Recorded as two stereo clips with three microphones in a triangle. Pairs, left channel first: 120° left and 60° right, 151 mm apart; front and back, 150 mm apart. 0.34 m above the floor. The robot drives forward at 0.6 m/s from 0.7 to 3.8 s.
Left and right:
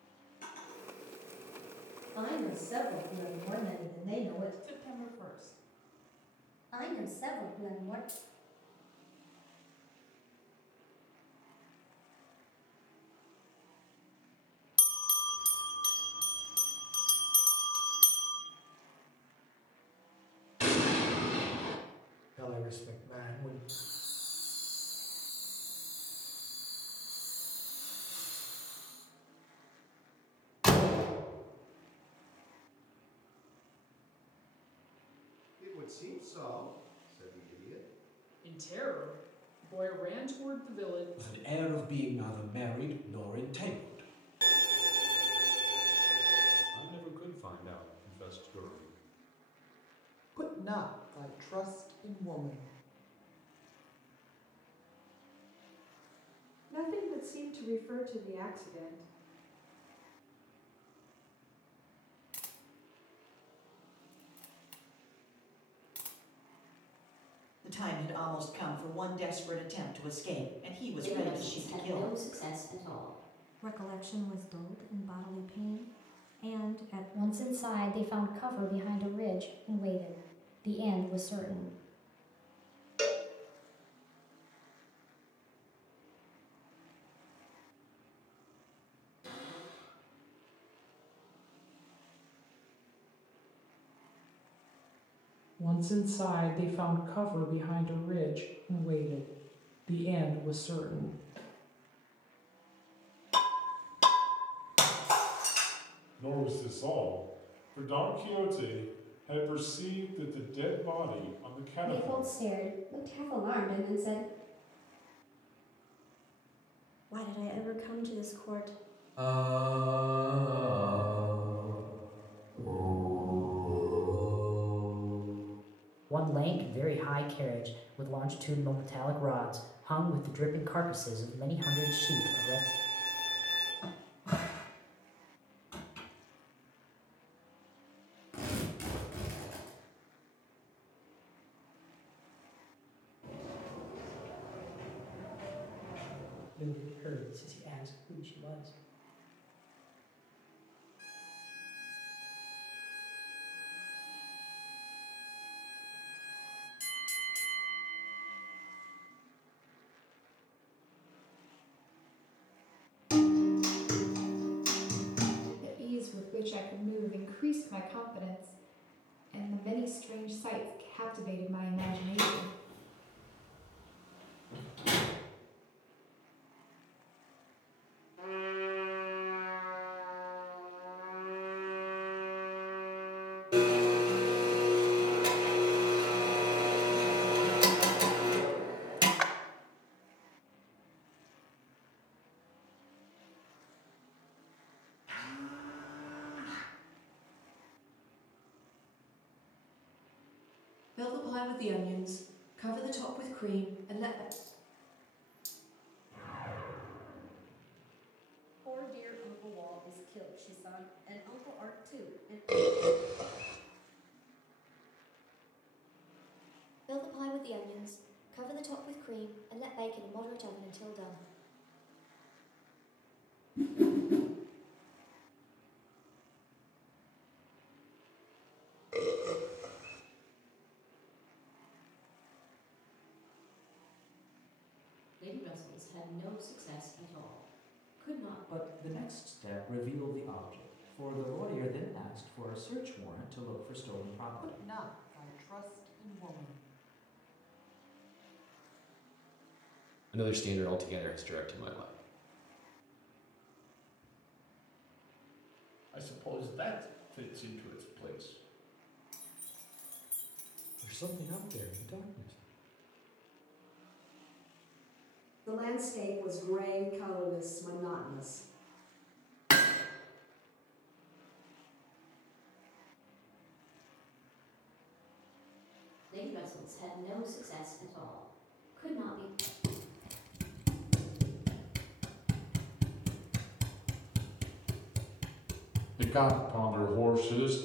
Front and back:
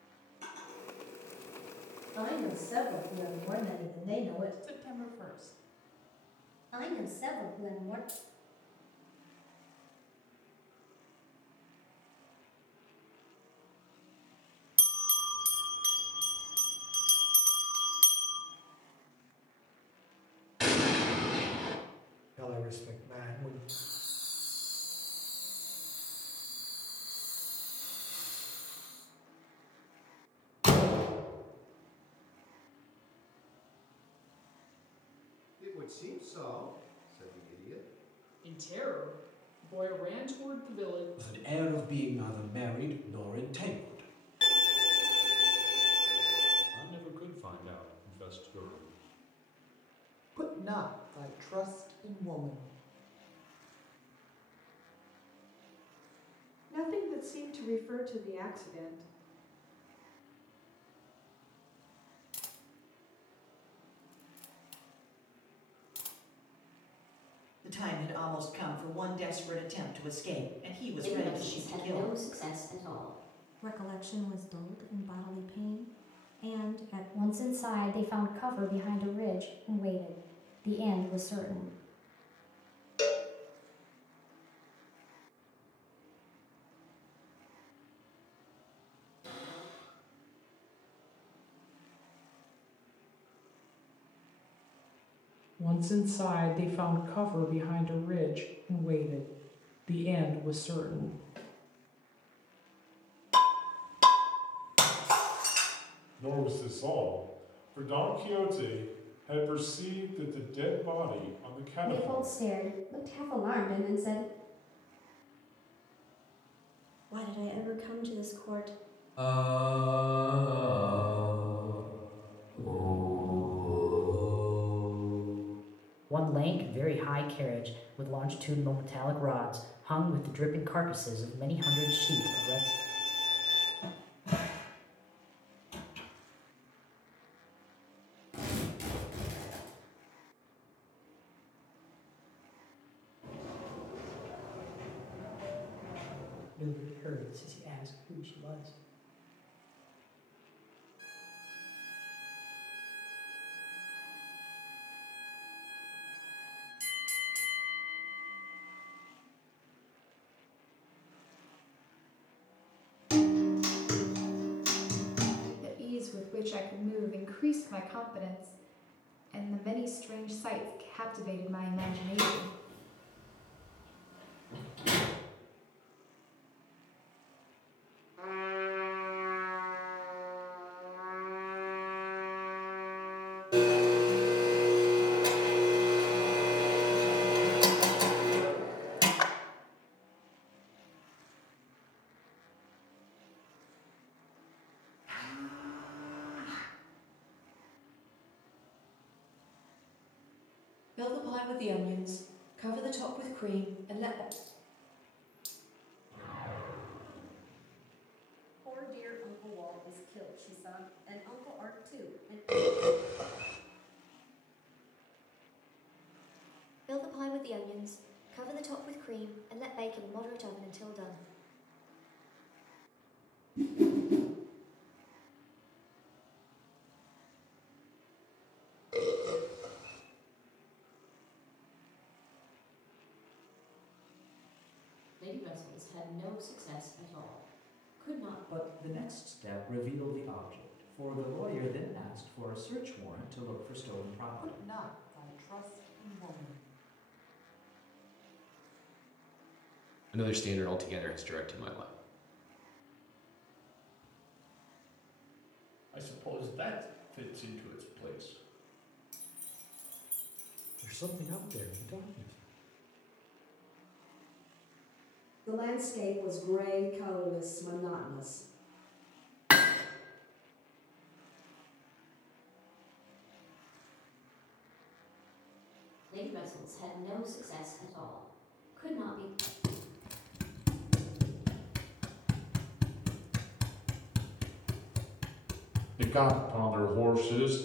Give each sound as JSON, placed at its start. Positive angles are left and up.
{"t": 0.4, "sound": "a drawer", "azimuth_deg": 145, "distance_m": 3.0}
{"t": 2.1, "sound": "a woman speaking", "azimuth_deg": -120, "distance_m": 2.5}
{"t": 4.6, "sound": "a woman speaking", "azimuth_deg": 90, "distance_m": 2.0}
{"t": 6.7, "sound": "a woman speaking", "azimuth_deg": -175, "distance_m": 2.5}
{"t": 8.1, "sound": "keys jangling", "azimuth_deg": 130, "distance_m": 1.9}
{"t": 14.8, "sound": "a bell", "azimuth_deg": 175, "distance_m": 1.2}
{"t": 20.6, "sound": "an explosion", "azimuth_deg": 90, "distance_m": 1.5}
{"t": 22.4, "sound": "a man speaking", "azimuth_deg": 125, "distance_m": 1.6}
{"t": 23.7, "sound": "laughter", "azimuth_deg": 100, "distance_m": 1.6}
{"t": 30.6, "sound": "a door slam", "azimuth_deg": -150, "distance_m": 1.8}
{"t": 35.6, "sound": "a man speaking", "azimuth_deg": -130, "distance_m": 2.5}
{"t": 38.4, "sound": "a woman speaking", "azimuth_deg": 175, "distance_m": 1.8}
{"t": 41.2, "sound": "a man speaking", "azimuth_deg": 140, "distance_m": 1.6}
{"t": 44.4, "sound": "a violin", "azimuth_deg": 60, "distance_m": 1.5}
{"t": 46.7, "sound": "a man speaking", "azimuth_deg": 170, "distance_m": 1.3}
{"t": 50.4, "sound": "a woman speaking", "azimuth_deg": 150, "distance_m": 0.9}
{"t": 56.7, "sound": "a woman speaking", "azimuth_deg": -85, "distance_m": 1.3}
{"t": 62.3, "sound": "a camera shutter", "azimuth_deg": 40, "distance_m": 0.8}
{"t": 67.6, "sound": "a man speaking", "azimuth_deg": 165, "distance_m": 2.5}
{"t": 71.0, "sound": "a woman speaking", "azimuth_deg": 100, "distance_m": 1.8}
{"t": 73.6, "sound": "a woman speaking", "azimuth_deg": 55, "distance_m": 1.4}
{"t": 77.1, "sound": "a woman speaking", "azimuth_deg": -110, "distance_m": 1.3}
{"t": 83.0, "sound": "a cowbell", "azimuth_deg": 35, "distance_m": 1.0}
{"t": 89.2, "sound": "a cupboard door", "azimuth_deg": -145, "distance_m": 3.0}
{"t": 95.6, "sound": "a woman speaking", "azimuth_deg": 90, "distance_m": 1.2}
{"t": 101.4, "sound": "a snare drum", "azimuth_deg": 95, "distance_m": 1.5}
{"t": 103.3, "sound": "breaking glass", "azimuth_deg": 155, "distance_m": 3.0}
{"t": 106.2, "sound": "a man speaking", "azimuth_deg": 140, "distance_m": 2.0}
{"t": 111.8, "sound": "a woman speaking", "azimuth_deg": -120, "distance_m": 1.6}
{"t": 117.1, "sound": "a woman speaking", "azimuth_deg": 175, "distance_m": 1.1}
{"t": 119.2, "sound": "singing", "azimuth_deg": -15, "distance_m": 0.5}
{"t": 126.1, "sound": "a man speaking", "azimuth_deg": 115, "distance_m": 1.2}
{"t": 131.6, "sound": "a violin", "azimuth_deg": 145, "distance_m": 1.3}
{"t": 133.8, "sound": "a cupboard door", "azimuth_deg": 45, "distance_m": 0.9}
{"t": 138.3, "sound": "tearing paper", "azimuth_deg": -165, "distance_m": 2.0}
{"t": 143.2, "sound": "footsteps", "azimuth_deg": 145, "distance_m": 2.0}
{"t": 146.6, "sound": "a man speaking", "azimuth_deg": 155, "distance_m": 2.5}
{"t": 151.0, "sound": "a violin", "azimuth_deg": -130, "distance_m": 0.8}
{"t": 156.8, "sound": "a bell", "azimuth_deg": 150, "distance_m": 0.6}
{"t": 163.1, "sound": "a guitar", "azimuth_deg": 135, "distance_m": 2.5}
{"t": 165.6, "sound": "a woman speaking", "azimuth_deg": -115, "distance_m": 3.0}
{"t": 171.8, "sound": "a door slam", "azimuth_deg": 150, "distance_m": 3.5}
{"t": 178.2, "sound": "a trumpet", "azimuth_deg": 110, "distance_m": 1.6}
{"t": 183.5, "sound": "a blender", "azimuth_deg": -120, "distance_m": 1.1}
{"t": 189.2, "sound": "a clap", "azimuth_deg": 35, "distance_m": 0.7}
{"t": 195.1, "sound": "a blender", "azimuth_deg": 165, "distance_m": 3.0}
{"t": 201.0, "sound": "a woman speaking", "azimuth_deg": -170, "distance_m": 3.5}
{"t": 204.3, "sound": "a dropped coin", "azimuth_deg": -130, "distance_m": 1.1}
{"t": 206.1, "sound": "a whoosh", "azimuth_deg": -175, "distance_m": 0.9}
{"t": 208.7, "sound": "a woman speaking", "azimuth_deg": -125, "distance_m": 2.5}
{"t": 212.5, "sound": "a bird", "azimuth_deg": -105, "distance_m": 0.9}
{"t": 216.9, "sound": "a woman speaking", "azimuth_deg": 100, "distance_m": 1.1}
{"t": 223.6, "sound": "a whoosh", "azimuth_deg": -160, "distance_m": 1.1}
{"t": 228.9, "sound": "a bird", "azimuth_deg": -125, "distance_m": 0.8}
{"t": 235.2, "sound": "a woman speaking", "azimuth_deg": 125, "distance_m": 3.0}
{"t": 238.5, "sound": "a man speaking", "azimuth_deg": 170, "distance_m": 2.0}
{"t": 244.4, "sound": "a woman speaking", "azimuth_deg": 70, "distance_m": 1.7}
{"t": 250.1, "sound": "a man speaking", "azimuth_deg": -95, "distance_m": 1.0}
{"t": 254.0, "sound": "whispering", "azimuth_deg": -170, "distance_m": 1.2}
{"t": 255.9, "sound": "a man speaking", "azimuth_deg": 165, "distance_m": 2.0}
{"t": 259.1, "sound": "keys jangling", "azimuth_deg": -155, "distance_m": 2.0}
{"t": 260.8, "sound": "a man speaking", "azimuth_deg": 130, "distance_m": 1.1}
{"t": 265.5, "sound": "a woman speaking", "azimuth_deg": -150, "distance_m": 3.0}
{"t": 269.5, "sound": "hammering", "azimuth_deg": 100, "distance_m": 1.1}
{"t": 276.1, "sound": "a woman speaking", "azimuth_deg": 130, "distance_m": 3.0}
{"t": 279.4, "sound": "tape being pulled", "azimuth_deg": -80, "distance_m": 0.7}
{"t": 286.0, "sound": "a man speaking", "azimuth_deg": 165, "distance_m": 2.5}